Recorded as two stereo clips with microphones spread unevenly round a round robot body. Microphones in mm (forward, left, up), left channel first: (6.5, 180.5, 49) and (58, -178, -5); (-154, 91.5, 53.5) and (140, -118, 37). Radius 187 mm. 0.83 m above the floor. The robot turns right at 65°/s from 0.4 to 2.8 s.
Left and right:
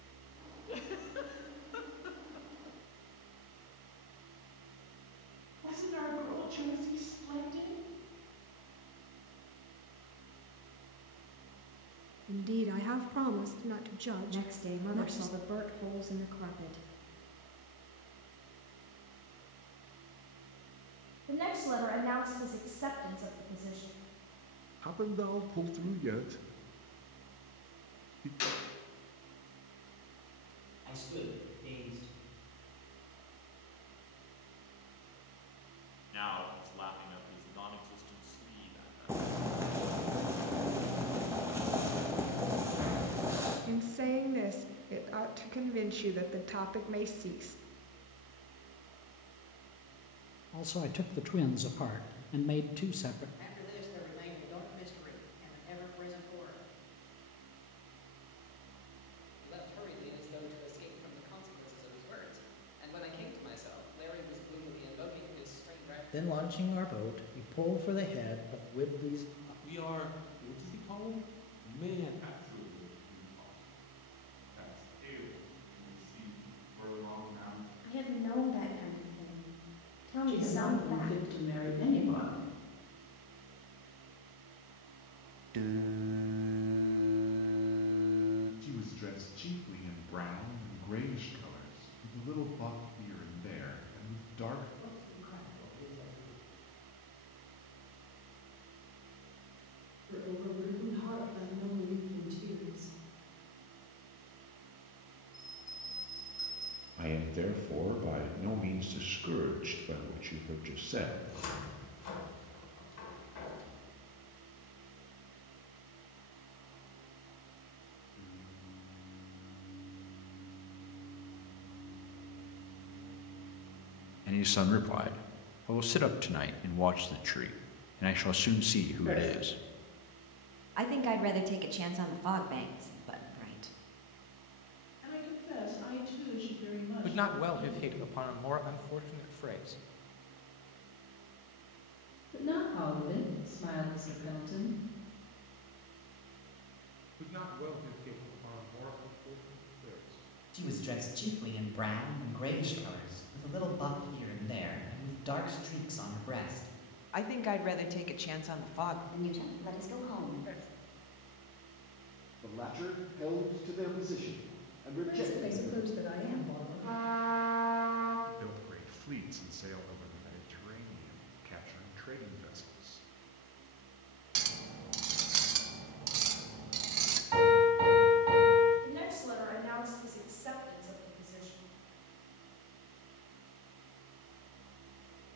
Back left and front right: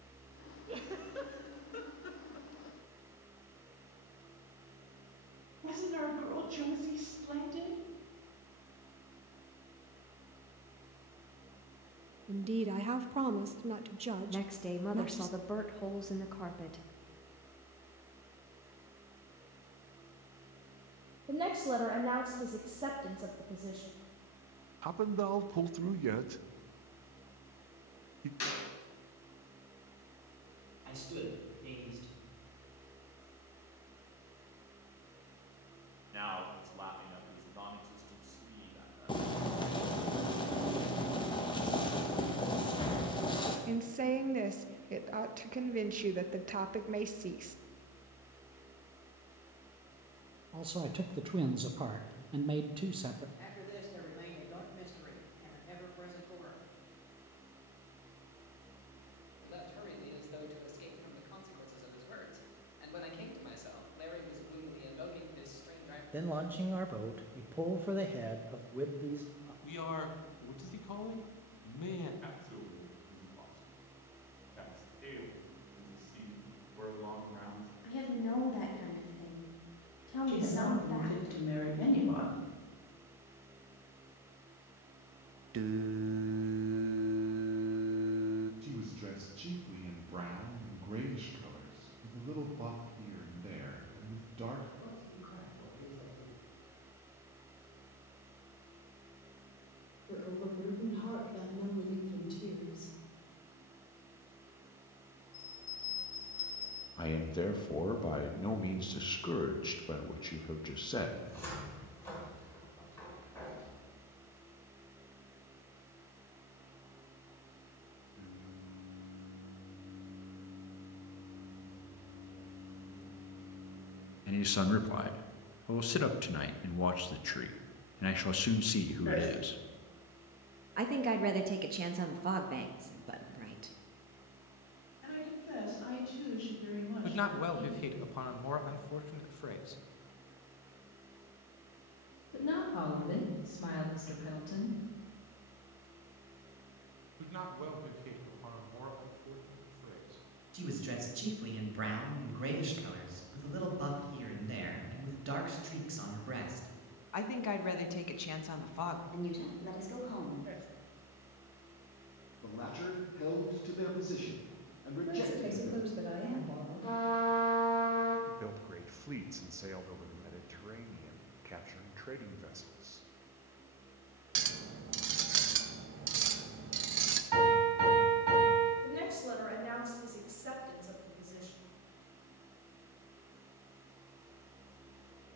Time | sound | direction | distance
0.7 | a giggle | 20° left | 0.8 m
5.6 | a woman speaking | 105° right | 3 m
12.3 | a woman speaking | 95° right | 0.5 m
14.3 | a woman speaking | 125° right | 0.6 m
21.3 | a woman speaking | 110° right | 0.8 m
24.8 | a man speaking | 30° right | 0.6 m
28.4 | a clap | 90° left | 4.5 m
30.9 | a man speaking | 75° right | 3.5 m
36.1 | a man speaking | 45° left | 1.7 m
39.1 | boiling | 145° right | 1.0 m
43.7 | a woman speaking | 85° right | 0.6 m
50.5 | a man speaking | 30° left | 0.5 m
53.4 | a man speaking | 60° left | 2.5 m
59.4 | a man speaking | 130° left | 2 m
66.1 | a man speaking | 40° left | 0.6 m
69.6 | a man speaking | 175° left | 1.1 m
72.2 | a man speaking | 130° right | 3.5 m
77.8 | a woman speaking | 110° left | 1.6 m
80.3 | a woman speaking | 155° left | 2.5 m
85.5 | singing | 85° right | 0.5 m
88.6 | a man speaking | 40° left | 1.0 m
94.8 | a man speaking | 95° left | 3 m
100.1 | a woman speaking | 140° right | 3 m
105.3 | a bell | straight behind | 2.0 m
107.0 | a man speaking | 135° right | 0.9 m
111.2 | a cupboard door | 60° left | 2 m
118.2 | singing | 65° left | 4 m
124.3 | a man speaking | 110° left | 0.7 m
129.1 | a man speaking | 165° right | 2.5 m
130.8 | a woman speaking | 100° right | 0.7 m
135.0 | a woman speaking | 135° left | 3.5 m
137.0 | a man speaking | 115° left | 0.8 m
142.3 | a woman speaking | 165° left | 1.5 m
147.2 | a man speaking | 30° right | 1.1 m
150.5 | a man speaking | 20° left | 2.0 m
157.1 | a woman speaking | 115° left | 0.9 m
159.1 | a woman speaking | 80° left | 2 m
160.4 | a man speaking | 30° left | 1.4 m
162.4 | a man speaking | 165° right | 1.4 m
165.1 | a woman speaking | 35° left | 2 m
166.8 | a trumpet | 135° right | 1.4 m
168.3 | a man speaking | 115° right | 0.9 m
174.3 | a clink | 85° right | 0.6 m
177.3 | a piano | 75° right | 3.5 m
178.8 | a woman speaking | 100° right | 3 m